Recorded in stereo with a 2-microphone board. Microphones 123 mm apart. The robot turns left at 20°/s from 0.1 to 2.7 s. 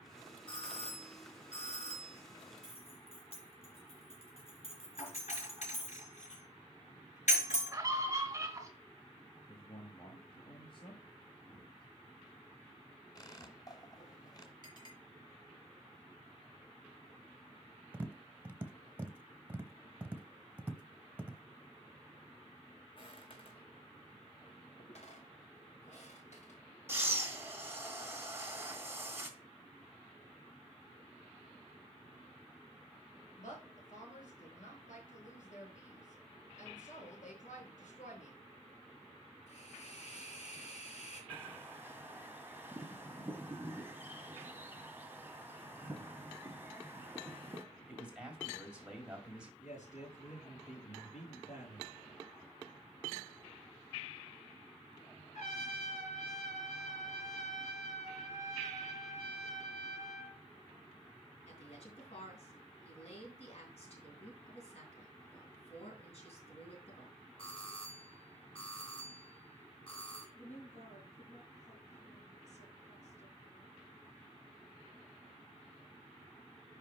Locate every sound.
0.5 s a doorbell: 130° left, 4.5 m; by 2.2 s 100° left, 4.5 m
2.6 s keys jangling: 50° left (ahead or behind), 2.5 m
5.0 s a doorbell: 70° left (ahead or behind), 5 m
7.7 s a scream: 25° right (ahead or behind), 1.4 m
9.5 s a man speaking: 45° left (ahead or behind), 1.5 m
13.2 s a squeak: 30° left (ahead or behind), 1.2 m
14.6 s a clink: 35° left (ahead or behind), 3.5 m
17.9 s tapping: 15° right (ahead or behind), 0.8 m
23.0 s footsteps: 40° left (ahead or behind), 1.6 m; by 26.6 s 70° left (ahead or behind), 4.5 m
26.9 s breathing: 20° right (ahead or behind), 1.4 m
33.4 s a woman speaking: 75° left (ahead or behind), 4.5 m
39.5 s a hiss: 65° left (ahead or behind), 3 m
41.3 s a bird: 15° right (ahead or behind), 1.2 m
47.9 s a man speaking: 10° right (ahead or behind), 2.0 m
49.6 s a man speaking: 70° left (ahead or behind), 5 m
55.3 s a trumpet: 70° left (ahead or behind), 3.5 m
61.5 s a woman speaking: 55° left (ahead or behind), 3 m
67.4 s a doorbell: 50° left (ahead or behind), 3.5 m
70.3 s a woman speaking: 70° left (ahead or behind), 4.5 m